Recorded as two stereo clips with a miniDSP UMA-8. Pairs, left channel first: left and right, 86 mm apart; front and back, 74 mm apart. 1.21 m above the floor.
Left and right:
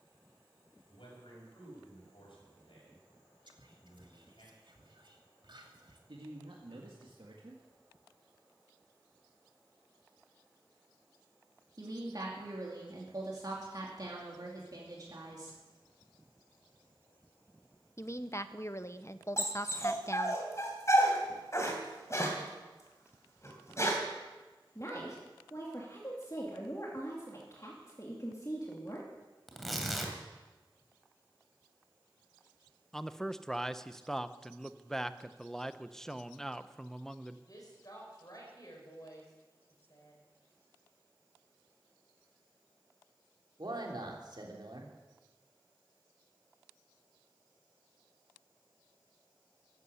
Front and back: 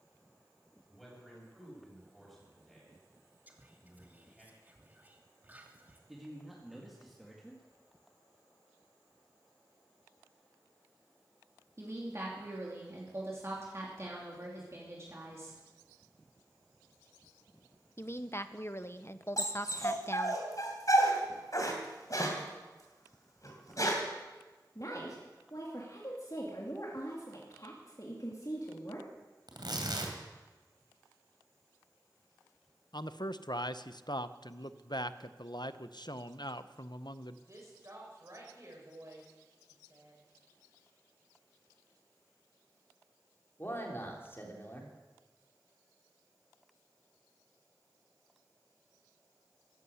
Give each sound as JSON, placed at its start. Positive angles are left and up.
{"t": 0.9, "sound": "a man speaking", "azimuth_deg": 85, "distance_m": 5.0}
{"t": 3.5, "sound": "whispering", "azimuth_deg": -115, "distance_m": 2.5}
{"t": 6.1, "sound": "a man speaking", "azimuth_deg": -95, "distance_m": 2.0}
{"t": 11.8, "sound": "a woman speaking", "azimuth_deg": -130, "distance_m": 3.0}
{"t": 18.0, "sound": "a woman speaking", "azimuth_deg": 45, "distance_m": 0.7}
{"t": 19.4, "sound": "a dog barking", "azimuth_deg": 35, "distance_m": 3.0}
{"t": 24.8, "sound": "a woman speaking", "azimuth_deg": 40, "distance_m": 2.5}
{"t": 29.5, "sound": "tearing paper", "azimuth_deg": 180, "distance_m": 2.5}
{"t": 32.9, "sound": "a man speaking", "azimuth_deg": 5, "distance_m": 0.6}
{"t": 37.5, "sound": "a woman speaking", "azimuth_deg": 135, "distance_m": 5.5}
{"t": 43.6, "sound": "a man speaking", "azimuth_deg": -60, "distance_m": 3.5}